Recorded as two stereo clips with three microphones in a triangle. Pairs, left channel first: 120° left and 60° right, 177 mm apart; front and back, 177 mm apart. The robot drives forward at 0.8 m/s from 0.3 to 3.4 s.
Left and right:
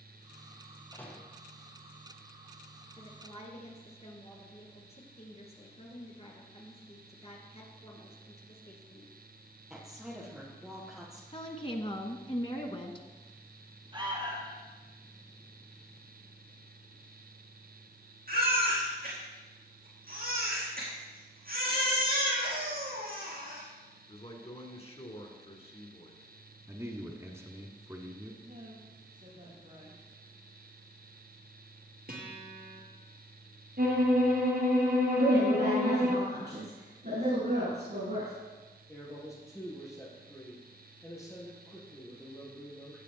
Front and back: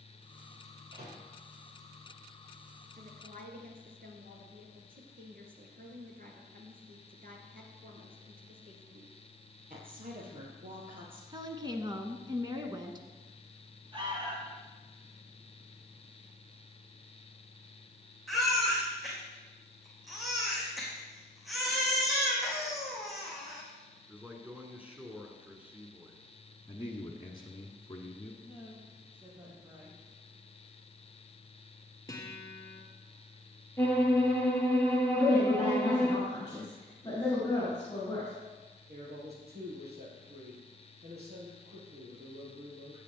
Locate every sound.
0.9 s a microwave: 165° right, 4 m
3.0 s a woman speaking: 160° left, 2 m; by 9.1 s 165° left, 2.5 m
9.7 s a woman speaking: 150° right, 3.5 m
11.3 s a woman speaking: 140° left, 1.2 m
13.9 s an alarm: 120° right, 3 m
18.3 s a baby crying: 90° right, 4 m
24.1 s a man speaking: 105° left, 2 m
26.7 s a man speaking: 10° right, 1.2 m
28.4 s a woman speaking: 105° right, 5 m
32.1 s a guitar: 65° right, 2.5 m
33.8 s a violin: 75° right, 2.5 m
35.2 s a woman speaking: 65° right, 5 m
38.9 s a man speaking: 170° right, 4.5 m